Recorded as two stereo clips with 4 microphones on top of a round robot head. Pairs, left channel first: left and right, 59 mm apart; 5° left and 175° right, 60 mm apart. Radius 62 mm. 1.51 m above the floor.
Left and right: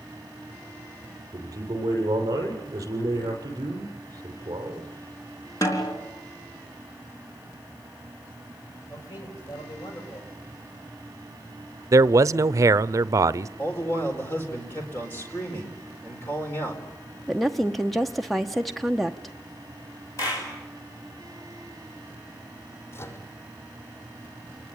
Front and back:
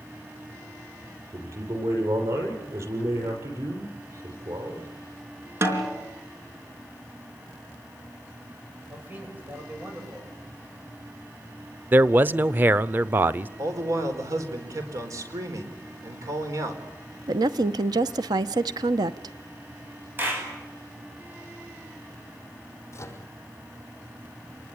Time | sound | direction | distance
1.3 | a man speaking | 130° right | 6.5 m
5.6 | a snare drum | 140° left | 4.5 m
8.9 | a man speaking | 125° left | 9.5 m
11.9 | a man speaking | 120° right | 0.7 m
13.6 | a man speaking | 150° left | 4.5 m
17.3 | a woman speaking | straight behind | 1.0 m
20.2 | a clap | 125° left | 10 m
22.9 | a microwave | 45° left | 6 m